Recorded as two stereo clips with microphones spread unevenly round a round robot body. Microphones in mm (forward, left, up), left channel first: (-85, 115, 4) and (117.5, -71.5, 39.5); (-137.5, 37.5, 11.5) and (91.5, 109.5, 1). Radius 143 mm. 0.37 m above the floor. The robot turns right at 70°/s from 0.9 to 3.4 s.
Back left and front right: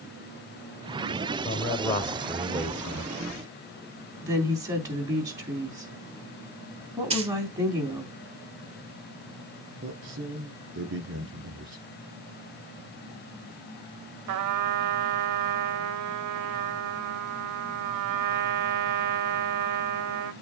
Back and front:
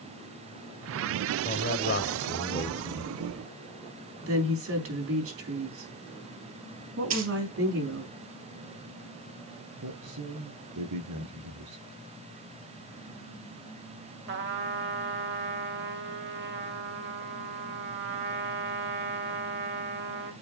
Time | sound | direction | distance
1.4 | a man speaking | 175° left | 0.9 m
4.2 | a woman speaking | 40° left | 3.5 m
7.1 | a dropped coin | 25° left | 2.5 m
9.8 | a man speaking | 5° left | 4.5 m
14.3 | a trumpet | 25° right | 1.0 m